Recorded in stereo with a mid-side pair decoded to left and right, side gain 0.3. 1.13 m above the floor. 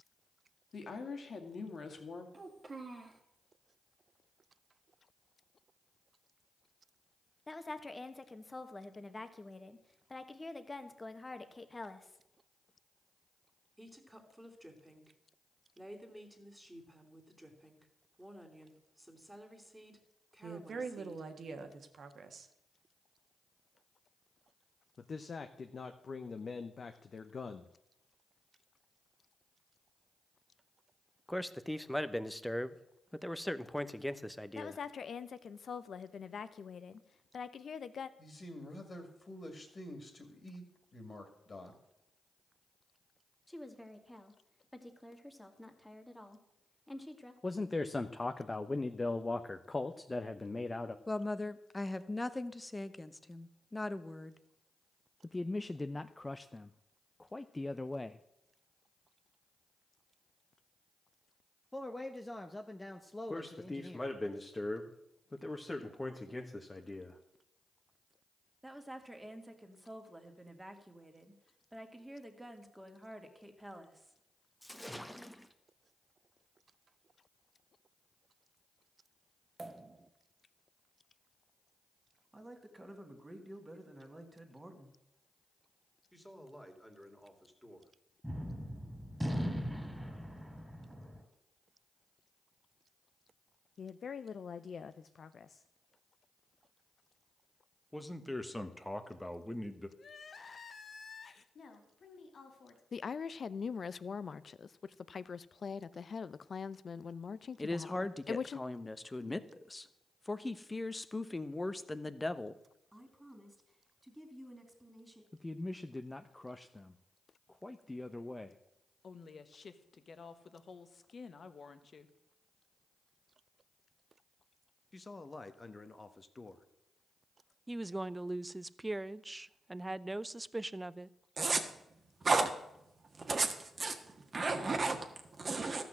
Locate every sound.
0.7 s a woman speaking: 55° left, 2 m
2.3 s a child speaking: 45° right, 1.9 m
7.5 s a woman speaking: 25° left, 1.5 m
13.8 s a woman speaking: 15° right, 3 m
20.4 s a woman speaking: 70° right, 1.5 m
25.0 s a man speaking: 50° left, 0.8 m
31.3 s a man speaking: straight ahead, 0.9 m
34.5 s a woman speaking: 65° left, 0.9 m
38.2 s a man speaking: 40° left, 2.5 m
43.5 s a woman speaking: 5° left, 2 m
47.4 s a man speaking: 25° left, 0.8 m
51.1 s a woman speaking: 15° left, 1.0 m
55.2 s a man speaking: 15° left, 0.5 m
61.7 s a man speaking: 10° left, 0.9 m
63.3 s a man speaking: 20° left, 1.4 m
68.6 s a woman speaking: 15° right, 2.5 m
74.6 s a splash: straight ahead, 1.2 m
79.6 s a pop: 35° right, 0.9 m
82.3 s a man speaking: 30° right, 2.5 m
86.1 s a man speaking: straight ahead, 2.5 m
88.2 s a gunshot: 15° right, 3.5 m
93.8 s a woman speaking: 60° left, 0.6 m
97.9 s a man speaking: 5° left, 1.3 m
100.0 s crying: 55° left, 1.0 m
101.5 s a woman speaking: 65° left, 3 m
102.9 s a woman speaking: 55° left, 0.6 m
107.6 s a woman speaking: 20° left, 1.0 m
112.9 s a woman speaking: 15° right, 3.5 m
115.3 s a man speaking: 15° left, 0.8 m
119.0 s a woman speaking: 55° left, 1.2 m
124.9 s a man speaking: 25° left, 1.2 m
127.7 s a woman speaking: 20° right, 0.6 m
131.4 s a zipper: 50° right, 1.5 m